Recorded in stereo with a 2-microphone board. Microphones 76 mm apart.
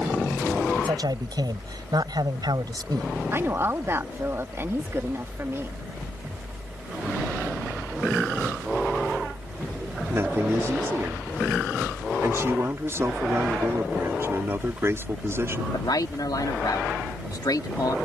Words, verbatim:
Such I became, not having power to speak. I know all about Philip, and he's good enough for me. Nothing is easier. And she wound herself around the willow branch in another graceful position. Right in her line of route, straight on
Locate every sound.
0.8 s a man speaking: 65° right (ahead or behind)
3.3 s a woman speaking: 35° right (ahead or behind)
10.1 s a man speaking: 35° right (ahead or behind)
15.7 s a man speaking: 65° left (ahead or behind)